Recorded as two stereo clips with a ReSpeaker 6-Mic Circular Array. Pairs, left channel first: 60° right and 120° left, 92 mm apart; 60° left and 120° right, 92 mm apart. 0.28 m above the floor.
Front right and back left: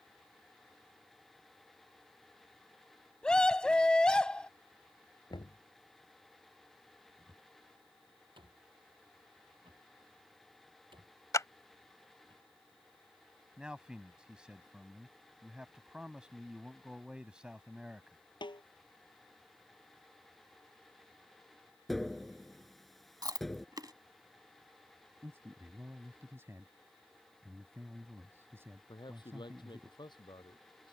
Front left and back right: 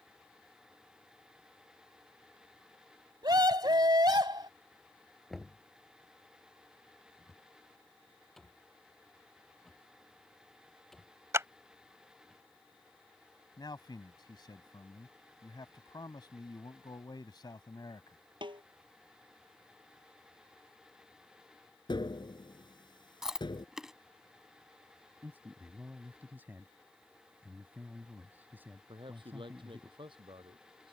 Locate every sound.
3.2 s a scream: 140° right
5.3 s knocking: 30° right
7.2 s a cupboard door: 145° left
11.3 s a clap: 85° right
13.6 s a man speaking: 40° left
18.4 s a snare drum: 90° right
21.9 s tapping: 30° left
23.2 s chewing: 155° left
25.2 s a man speaking: 175° left
28.9 s a man speaking: 95° right